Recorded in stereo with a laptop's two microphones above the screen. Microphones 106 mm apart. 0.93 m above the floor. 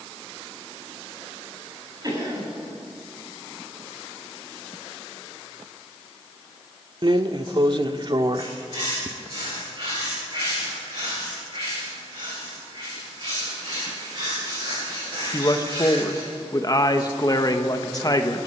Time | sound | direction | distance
2.0 | a cough | 35° right (ahead or behind) | 6.5 m
7.0 | a drawer | 45° right (ahead or behind) | 1.0 m
8.4 | a bird | 45° right (ahead or behind) | 9 m
15.3 | a man speaking | 35° left (ahead or behind) | 1.2 m